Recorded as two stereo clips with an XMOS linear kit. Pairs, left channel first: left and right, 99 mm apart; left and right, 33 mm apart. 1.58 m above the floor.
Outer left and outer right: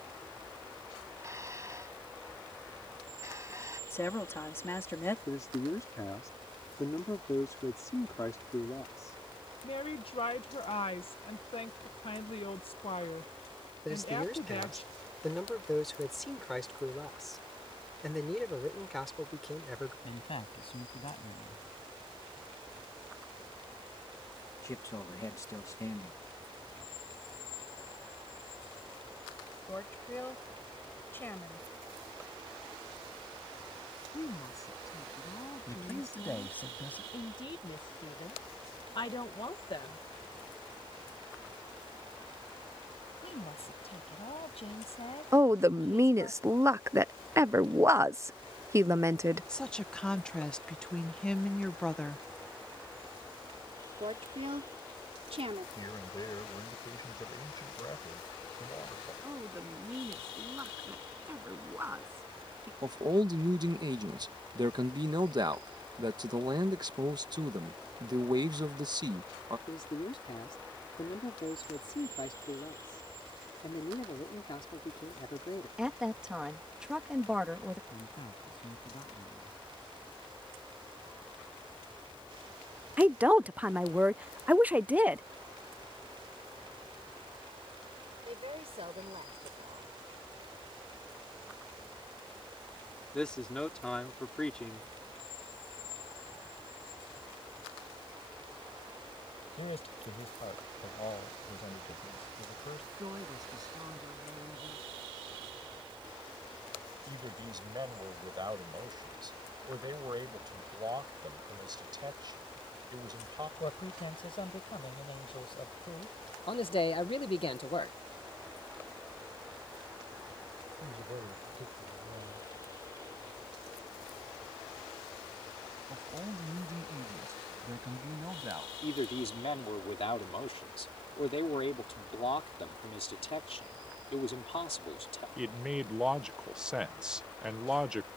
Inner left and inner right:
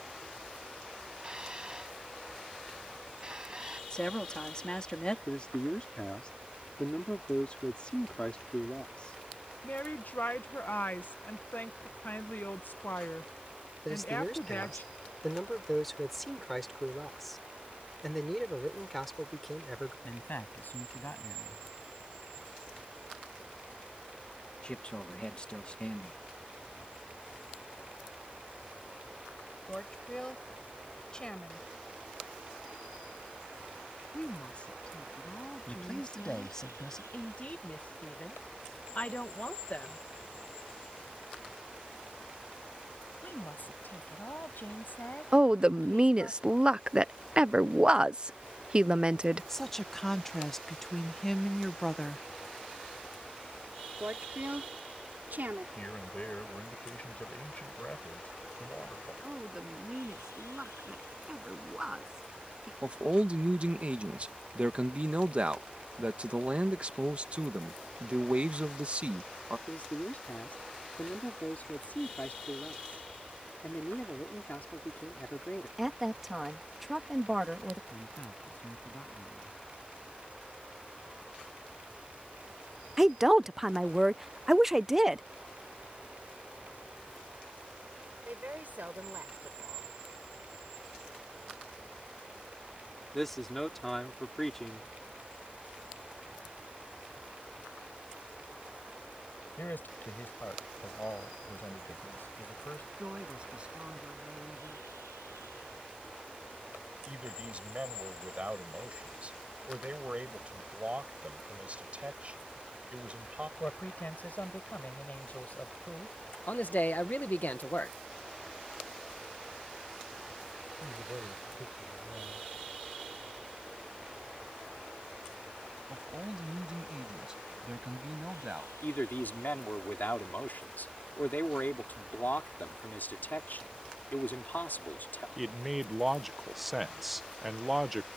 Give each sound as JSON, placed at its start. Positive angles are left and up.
{"t": 1.2, "sound": "dishes clattering", "side_deg": -30}
{"t": 3.9, "sound": "a woman speaking", "side_deg": 25}
{"t": 5.3, "sound": "a man speaking", "side_deg": 30}
{"t": 9.6, "sound": "a woman speaking", "side_deg": 65}
{"t": 13.8, "sound": "a man speaking", "side_deg": 0}
{"t": 20.0, "sound": "a man speaking", "side_deg": 65}
{"t": 24.6, "sound": "a man speaking", "side_deg": 35}
{"t": 29.7, "sound": "a woman speaking", "side_deg": 20}
{"t": 34.1, "sound": "a woman speaking", "side_deg": 35}
{"t": 35.7, "sound": "a man speaking", "side_deg": 15}
{"t": 37.1, "sound": "a woman speaking", "side_deg": 50}
{"t": 43.2, "sound": "a woman speaking", "side_deg": 80}
{"t": 45.3, "sound": "a woman speaking", "side_deg": -30}
{"t": 49.5, "sound": "a woman speaking", "side_deg": 10}
{"t": 54.0, "sound": "a woman speaking", "side_deg": -75}
{"t": 55.8, "sound": "a man speaking", "side_deg": 40}
{"t": 59.2, "sound": "a woman speaking", "side_deg": -25}
{"t": 62.8, "sound": "a man speaking", "side_deg": -45}
{"t": 69.7, "sound": "a man speaking", "side_deg": 55}
{"t": 75.8, "sound": "a woman speaking", "side_deg": -10}
{"t": 77.9, "sound": "a man speaking", "side_deg": 55}
{"t": 83.0, "sound": "a woman speaking", "side_deg": -15}
{"t": 88.2, "sound": "a woman speaking", "side_deg": -75}
{"t": 93.1, "sound": "a man speaking", "side_deg": 10}
{"t": 99.6, "sound": "a man speaking", "side_deg": 80}
{"t": 103.0, "sound": "a woman speaking", "side_deg": -40}
{"t": 107.1, "sound": "a man speaking", "side_deg": -45}
{"t": 113.6, "sound": "a man speaking", "side_deg": 60}
{"t": 116.5, "sound": "a man speaking", "side_deg": 60}
{"t": 120.8, "sound": "a man speaking", "side_deg": -80}
{"t": 125.9, "sound": "a man speaking", "side_deg": -30}
{"t": 128.8, "sound": "a man speaking", "side_deg": 75}
{"t": 135.4, "sound": "a man speaking", "side_deg": -10}